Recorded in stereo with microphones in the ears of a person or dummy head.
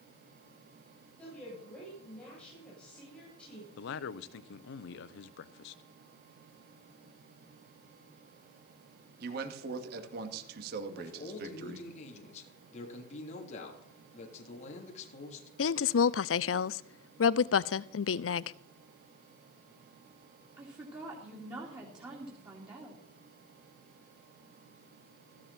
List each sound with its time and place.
1.2 s a woman speaking: 10° left (ahead or behind), 7.5 m
3.8 s a man speaking: 70° left (ahead or behind), 0.9 m
9.2 s a man speaking: 60° right (ahead or behind), 2.5 m
11.0 s a man speaking: 45° left (ahead or behind), 3.5 m
15.6 s a woman speaking: 70° left (ahead or behind), 0.5 m
20.6 s a woman speaking: 25° right (ahead or behind), 2.5 m